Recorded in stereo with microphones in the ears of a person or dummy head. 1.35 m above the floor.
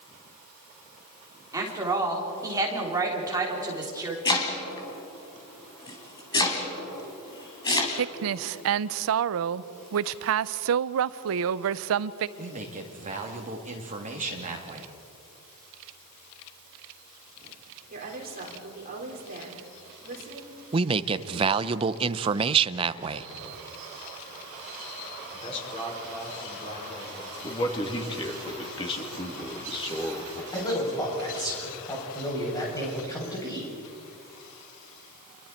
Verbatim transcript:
After all, he had no right or title to this cured sickness and sorrow, which pass so roughly over something. We may get valuable information that way. Your other self will be always there, listening. We may get valuable information that way. What did he care for the disapproval of the sorrow? I little thought that's how familiar that name would come to be.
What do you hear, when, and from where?
1.5 s a woman speaking: 15° right (ahead or behind), 3.5 m
4.2 s chopping: 30° left (ahead or behind), 3.5 m
8.0 s a woman speaking: 70° right (ahead or behind), 0.6 m
12.4 s a man speaking: 35° right (ahead or behind), 3 m
17.9 s a woman speaking: 45° right (ahead or behind), 5 m
20.7 s a man speaking: 25° right (ahead or behind), 0.8 m
25.3 s a man speaking: 30° left (ahead or behind), 5 m
27.4 s a man speaking: 25° left (ahead or behind), 3 m
30.5 s a man speaking: 20° left (ahead or behind), 8 m